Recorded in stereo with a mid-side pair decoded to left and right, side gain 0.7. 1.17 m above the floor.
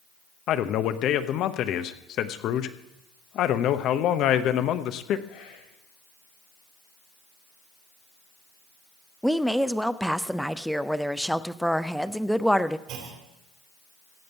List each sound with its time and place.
0.5 s a man speaking: 50° left, 0.9 m
5.3 s whispering: 60° left, 3.5 m
9.2 s a woman speaking: straight ahead, 0.6 m
12.9 s a clunk: 65° right, 3 m